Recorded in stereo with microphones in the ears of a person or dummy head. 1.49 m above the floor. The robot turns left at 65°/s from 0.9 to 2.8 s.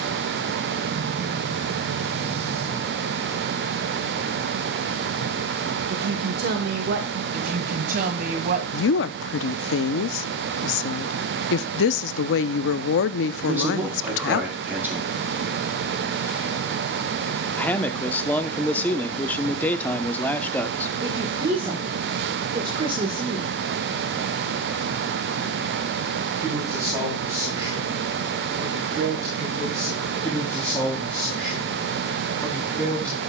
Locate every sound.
5.9 s a woman speaking: 60° right (ahead or behind), 1.0 m
7.3 s a woman speaking: 50° right (ahead or behind), 1.8 m
8.7 s a woman speaking: 70° left (ahead or behind), 0.5 m
13.4 s a man speaking: 10° right (ahead or behind), 4 m
17.6 s a man speaking: 10° left (ahead or behind), 0.8 m
21.0 s a woman speaking: 25° right (ahead or behind), 4.5 m
26.4 s a man speaking: 20° right (ahead or behind), 3.5 m
30.2 s a man speaking: 10° left (ahead or behind), 3 m